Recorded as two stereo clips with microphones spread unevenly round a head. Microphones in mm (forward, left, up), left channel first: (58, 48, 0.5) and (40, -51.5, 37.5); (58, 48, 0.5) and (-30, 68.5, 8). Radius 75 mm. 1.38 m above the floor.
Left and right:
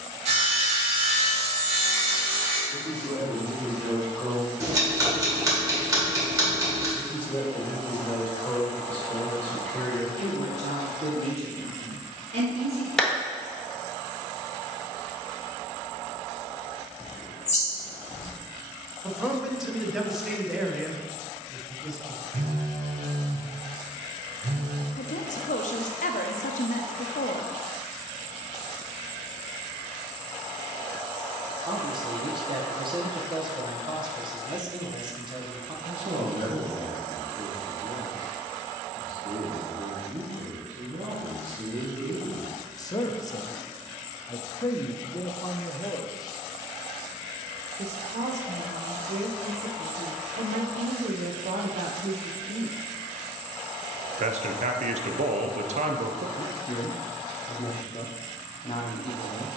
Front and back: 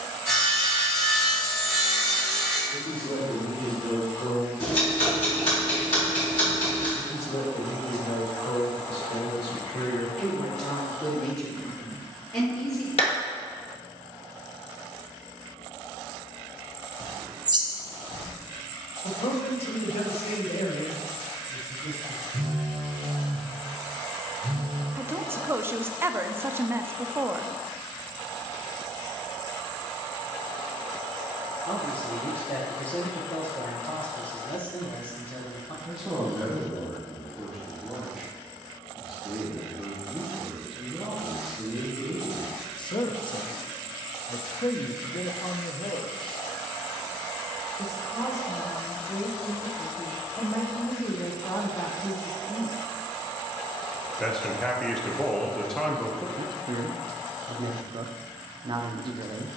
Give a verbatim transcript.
This is where the news has come. This is where the news has come as far as Australia. It will not permit an easy. Proposing to the devastated area. I don't suppose she was ever in such a mess before. Obviously, reached that the percentage of dust from phosphorus is less and less until the That's all better than that. Sir, sir, I pray you to get upon your horse. This caused me great difficulty, and my easily brought about his defeat. Best and happiest of all, the time of Agnieszka, non-equally.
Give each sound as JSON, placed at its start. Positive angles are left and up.
{"t": 0.2, "sound": "sawing", "azimuth_deg": -85, "distance_m": 1.7}
{"t": 2.7, "sound": "a man speaking", "azimuth_deg": -70, "distance_m": 2.5}
{"t": 4.6, "sound": "ticking", "azimuth_deg": -55, "distance_m": 2.0}
{"t": 7.0, "sound": "a man speaking", "azimuth_deg": 5, "distance_m": 1.8}
{"t": 10.2, "sound": "a woman speaking", "azimuth_deg": -85, "distance_m": 2.5}
{"t": 13.0, "sound": "a clap", "azimuth_deg": -10, "distance_m": 1.2}
{"t": 17.0, "sound": "a bird", "azimuth_deg": 130, "distance_m": 0.8}
{"t": 19.0, "sound": "a man speaking", "azimuth_deg": -10, "distance_m": 1.2}
{"t": 22.3, "sound": "a phone buzzing", "azimuth_deg": -140, "distance_m": 0.7}
{"t": 24.9, "sound": "a woman speaking", "azimuth_deg": 100, "distance_m": 0.5}
{"t": 31.7, "sound": "a man speaking", "azimuth_deg": -55, "distance_m": 1.3}
{"t": 35.9, "sound": "a man speaking", "azimuth_deg": -110, "distance_m": 1.3}
{"t": 42.8, "sound": "a man speaking", "azimuth_deg": 20, "distance_m": 0.6}
{"t": 47.8, "sound": "a woman speaking", "azimuth_deg": -90, "distance_m": 0.8}
{"t": 54.2, "sound": "a man speaking", "azimuth_deg": -95, "distance_m": 0.6}
{"t": 56.4, "sound": "a man speaking", "azimuth_deg": 125, "distance_m": 0.8}